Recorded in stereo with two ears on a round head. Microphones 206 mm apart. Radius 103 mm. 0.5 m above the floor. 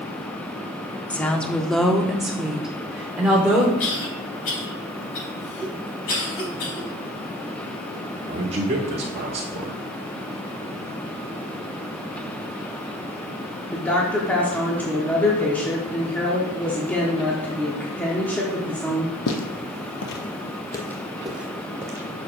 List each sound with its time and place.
1.1 s a woman speaking: 5° left (ahead or behind), 0.7 m; by 3.7 s 5° right (ahead or behind), 1.2 m
3.8 s a cough: 70° left (ahead or behind), 3.5 m
8.3 s a man speaking: 25° right (ahead or behind), 1.0 m
13.7 s a woman speaking: 5° left (ahead or behind), 1.0 m
19.3 s footsteps: 65° left (ahead or behind), 1.2 m; by 22.3 s 15° right (ahead or behind), 2 m